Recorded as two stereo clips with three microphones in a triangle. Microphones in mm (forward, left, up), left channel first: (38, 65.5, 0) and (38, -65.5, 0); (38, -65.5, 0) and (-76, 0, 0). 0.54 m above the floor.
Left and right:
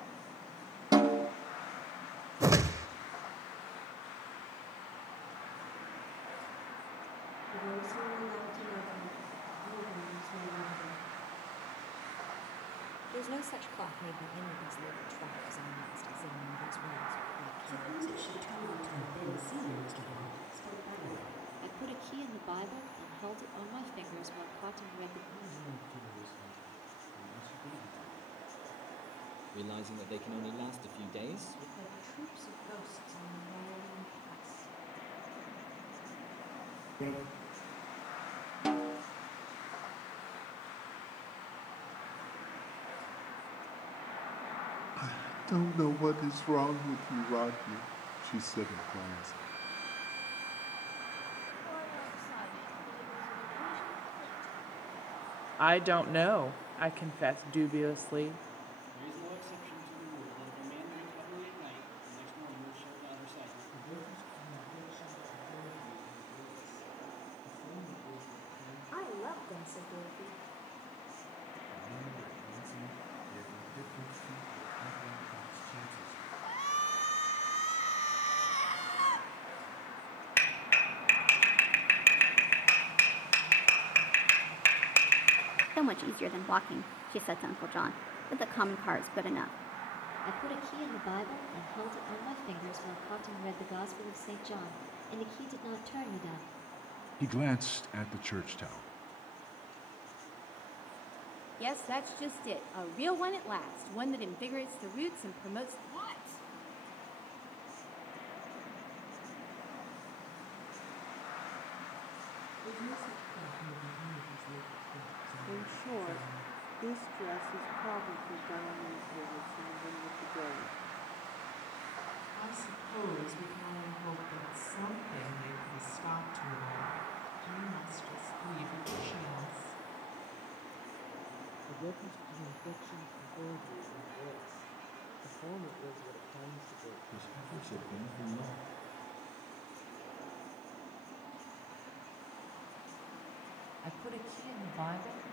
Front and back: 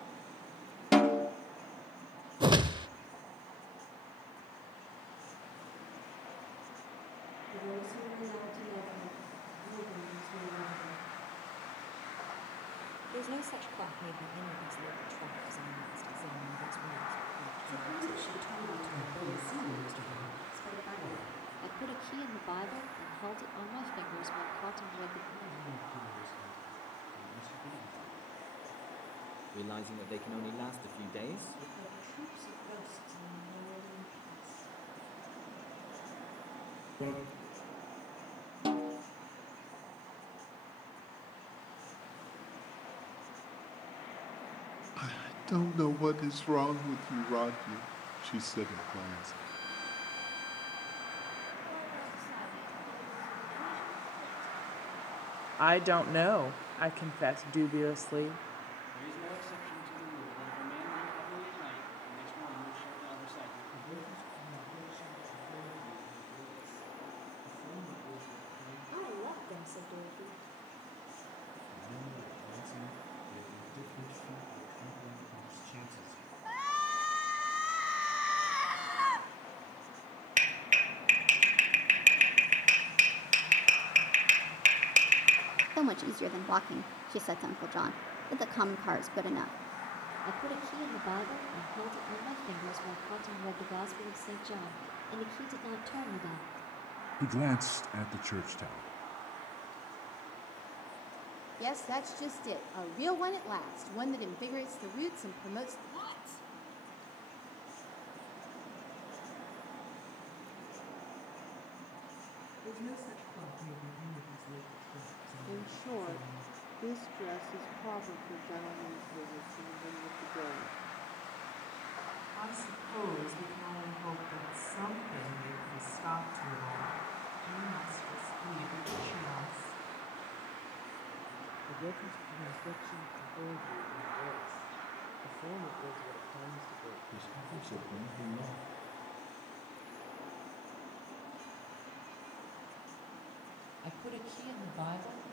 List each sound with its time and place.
0.9 s a snare drum: 115° right, 1.4 m
2.4 s a whoosh: 155° right, 0.6 m
7.5 s a woman speaking: 155° left, 8.5 m
13.1 s a woman speaking: 120° left, 1.4 m
17.7 s a woman speaking: 105° right, 9 m
21.6 s a woman speaking: 75° right, 1.3 m
25.3 s a man speaking: 170° left, 8.5 m
29.5 s a man speaking: 105° right, 1.3 m
31.8 s a woman speaking: 150° left, 5 m
37.0 s a bicycle bell: 110° left, 6 m
38.6 s a snare drum: 175° right, 1.0 m
45.0 s a man speaking: 55° left, 1.1 m
49.5 s a violin: 100° left, 1.5 m
51.6 s a woman speaking: 130° left, 3 m
55.6 s a woman speaking: 155° right, 0.7 m
59.0 s a man speaking: 115° right, 4 m
63.7 s a woman speaking: 75° left, 7 m
68.9 s a woman speaking: 160° left, 2 m
71.7 s a man speaking: 165° left, 4 m
76.5 s a shout: 65° left, 4 m
80.4 s a clap: 160° left, 1.8 m
85.8 s a woman speaking: 155° left, 0.7 m
90.2 s a woman speaking: 100° left, 1.9 m
97.2 s a man speaking: 155° left, 0.6 m
101.6 s a woman speaking: 20° left, 1.0 m
105.9 s a woman speaking: 20° left, 1.5 m
112.6 s a woman speaking: 75° left, 9.5 m
115.5 s a woman speaking: 25° left, 1.0 m
122.4 s a woman speaking: 80° left, 4.5 m
128.9 s a gunshot: 110° left, 8 m
131.7 s a woman speaking: 105° left, 1.7 m
137.1 s a man speaking: 115° left, 5 m
143.8 s a woman speaking: 160° right, 3 m